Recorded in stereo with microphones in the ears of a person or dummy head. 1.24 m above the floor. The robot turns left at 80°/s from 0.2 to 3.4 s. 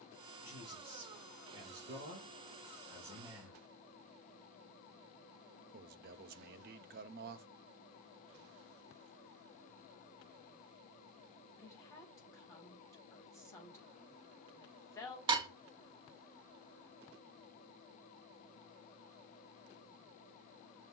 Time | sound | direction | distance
0.4 | a man speaking | 60° left | 2.5 m
5.7 | a man speaking | 45° right (ahead or behind) | 0.5 m
11.6 | a woman speaking | 20° left (ahead or behind) | 1.4 m
15.3 | dishes clattering | 30° right (ahead or behind) | 0.6 m